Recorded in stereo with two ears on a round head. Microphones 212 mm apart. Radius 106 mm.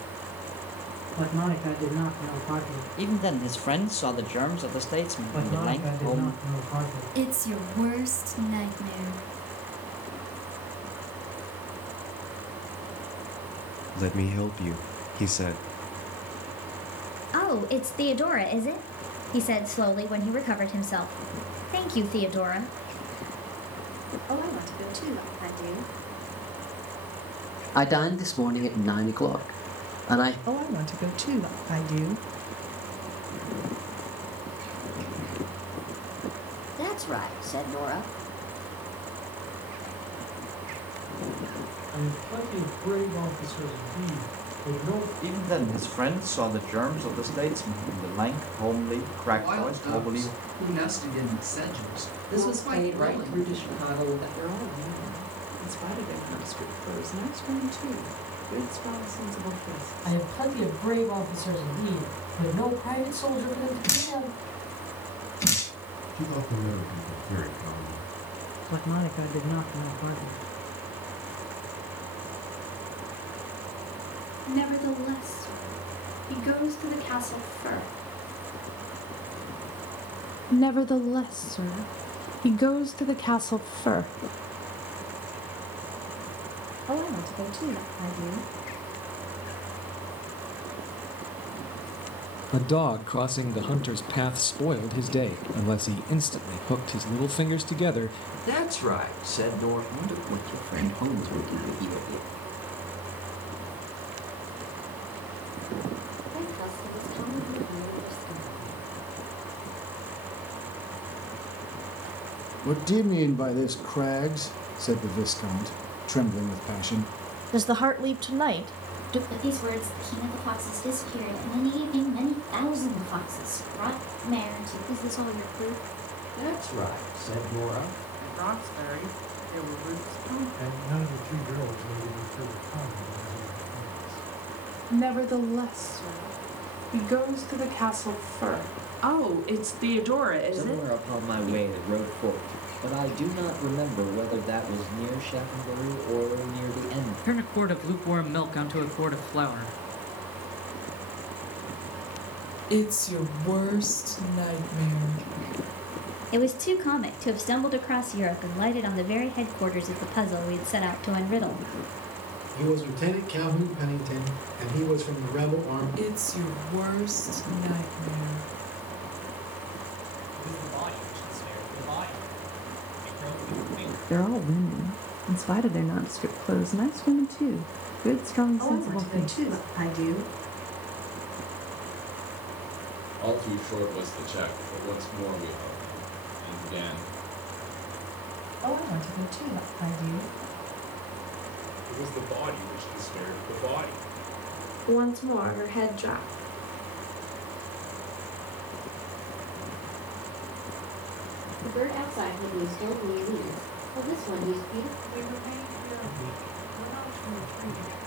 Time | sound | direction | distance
1.2 | a man speaking | 15° right (ahead or behind) | 5 m
3.0 | a man speaking | 30° left (ahead or behind) | 0.8 m
5.3 | a man speaking | centre (ahead or behind) | 4 m
7.2 | a woman speaking | 45° right (ahead or behind) | 1.5 m
13.9 | a man speaking | 35° left (ahead or behind) | 0.5 m
17.3 | a woman speaking | 35° left (ahead or behind) | 1.1 m
24.3 | a woman speaking | 35° right (ahead or behind) | 2.0 m
27.8 | a man speaking | 15° left (ahead or behind) | 1.1 m
30.5 | a woman speaking | 30° right (ahead or behind) | 0.9 m
36.8 | a woman speaking | 15° left (ahead or behind) | 1.2 m
41.9 | a man speaking | centre (ahead or behind) | 4.5 m
45.2 | a man speaking | 10° right (ahead or behind) | 1.3 m
49.3 | a woman speaking | 40° right (ahead or behind) | 6 m
52.3 | a woman speaking | 50° right (ahead or behind) | 4.5 m
54.4 | a woman speaking | 25° right (ahead or behind) | 2 m
60.0 | a man speaking | 10° left (ahead or behind) | 5 m
63.8 | dripping | 15° left (ahead or behind) | 1.8 m
66.2 | a man speaking | 50° left (ahead or behind) | 4 m
68.7 | a man speaking | 50° left (ahead or behind) | 0.8 m
74.5 | a woman speaking | 45° left (ahead or behind) | 2.5 m
80.5 | a woman speaking | 20° left (ahead or behind) | 0.5 m
86.9 | a woman speaking | 20° right (ahead or behind) | 1.0 m
92.5 | a man speaking | 20° left (ahead or behind) | 0.5 m
98.5 | a woman speaking | 75° left (ahead or behind) | 1.7 m
99.9 | a man speaking | 60° right (ahead or behind) | 1.2 m
106.3 | a woman speaking | 25° right (ahead or behind) | 3.5 m
112.7 | a man speaking | 15° left (ahead or behind) | 0.9 m
117.5 | a woman speaking | 20° right (ahead or behind) | 0.7 m
119.3 | a woman speaking | 25° right (ahead or behind) | 3.5 m
124.9 | a woman speaking | 55° left (ahead or behind) | 1.6 m
126.4 | a woman speaking | 25° left (ahead or behind) | 1.9 m
128.2 | a woman speaking | 55° right (ahead or behind) | 1.7 m
130.6 | a man speaking | 5° right (ahead or behind) | 5.5 m
134.9 | a woman speaking | 15° right (ahead or behind) | 2 m
139.0 | a woman speaking | 60° right (ahead or behind) | 1.7 m
140.5 | a man speaking | 35° right (ahead or behind) | 1.4 m
147.3 | a man speaking | 50° left (ahead or behind) | 0.9 m
152.7 | a woman speaking | 20° left (ahead or behind) | 2.5 m
156.3 | a woman speaking | 35° left (ahead or behind) | 1.2 m
162.6 | a man speaking | 40° right (ahead or behind) | 3.5 m
166.0 | a woman speaking | 70° right (ahead or behind) | 3 m
170.4 | a man speaking | 35° right (ahead or behind) | 4.5 m
174.1 | a woman speaking | 10° left (ahead or behind) | 0.6 m
178.6 | a woman speaking | 55° right (ahead or behind) | 4.5 m
183.2 | a man speaking | 20° right (ahead or behind) | 3 m
188.6 | a woman speaking | 30° right (ahead or behind) | 4.5 m
191.9 | a man speaking | 40° right (ahead or behind) | 3 m
194.9 | a woman speaking | 65° left (ahead or behind) | 2.5 m
201.6 | a woman speaking | 30° right (ahead or behind) | 2.5 m
205.1 | a woman speaking | 75° right (ahead or behind) | 4 m